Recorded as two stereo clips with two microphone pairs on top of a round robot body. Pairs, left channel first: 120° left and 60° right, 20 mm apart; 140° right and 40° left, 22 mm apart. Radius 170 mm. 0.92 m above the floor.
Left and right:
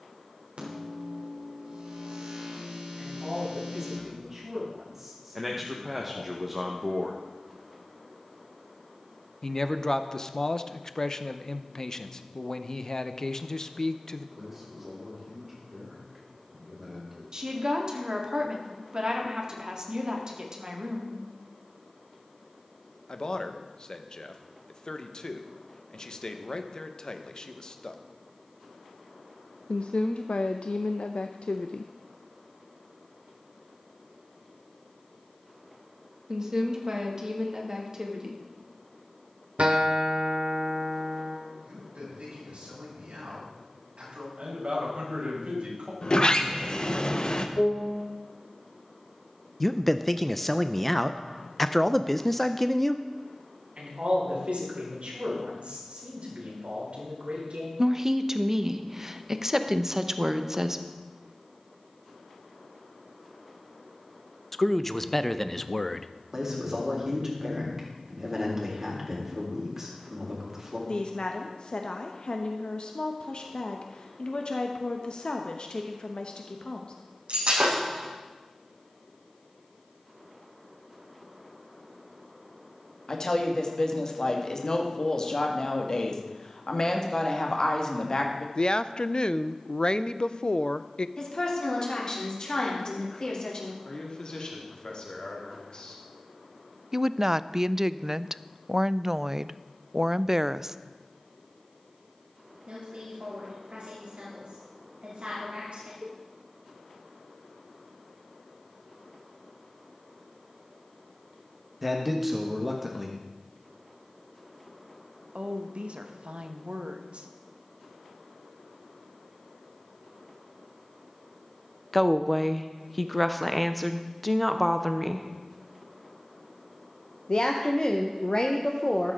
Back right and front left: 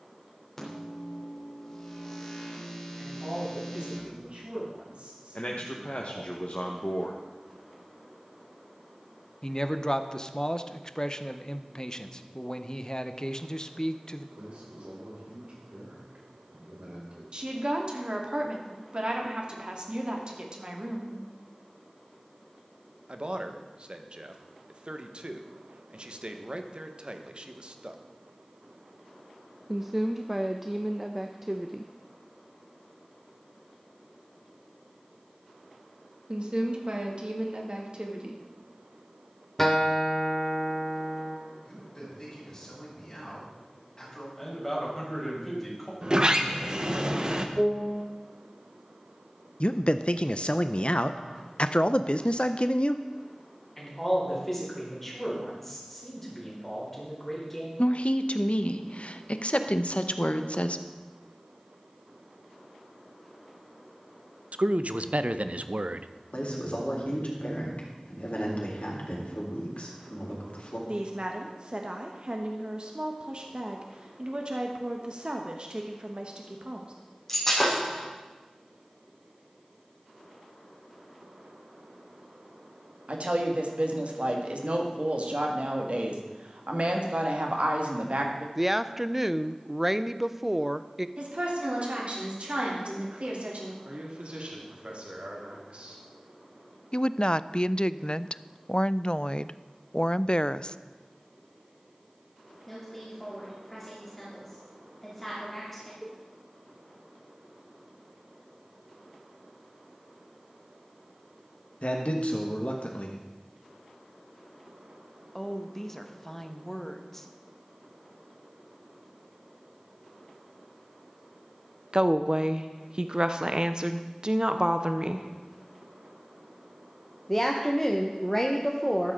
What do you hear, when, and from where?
0.6 s a microwave: 70° right, 3.5 m
3.0 s a man speaking: 10° left, 6.5 m
5.3 s a man speaking: 145° right, 1.3 m
9.4 s a man speaking: 170° left, 0.9 m
14.4 s a man speaking: 15° left, 5.5 m
17.3 s a woman speaking: 10° right, 2 m
23.1 s a man speaking: 75° left, 1.3 m
29.7 s a woman speaking: 120° left, 0.6 m
36.3 s a woman speaking: 5° right, 2 m
39.6 s a guitar: 60° right, 1.7 m
41.6 s a man speaking: 75° right, 7.5 m
44.4 s a man speaking: 60° right, 5 m
46.0 s a sliding door: 90° left, 1.2 m
47.6 s a piano: 120° left, 1.2 m
49.6 s a man speaking: 165° right, 0.6 m
53.8 s a man speaking: 60° right, 5 m
57.8 s a woman speaking: 130° right, 1.0 m
64.5 s a man speaking: 45° left, 0.7 m
66.3 s a man speaking: 130° right, 4 m
70.9 s a woman speaking: 85° left, 1.2 m
77.3 s breaking glass: 60° right, 6.5 m
83.1 s a woman speaking: 65° left, 1.9 m
88.5 s a woman speaking: 120° left, 0.7 m
91.2 s a woman speaking: 70° left, 3 m
93.8 s a man speaking: 75° left, 2 m
96.9 s a woman speaking: 125° right, 0.5 m
102.7 s a woman speaking: 60° right, 3 m
106.0 s a cowbell: 35° right, 1.1 m
111.8 s a man speaking: 145° right, 1.5 m
115.3 s a woman speaking: 70° right, 1.4 m
121.9 s a woman speaking: 40° left, 0.8 m
127.3 s a woman speaking: 150° left, 1.2 m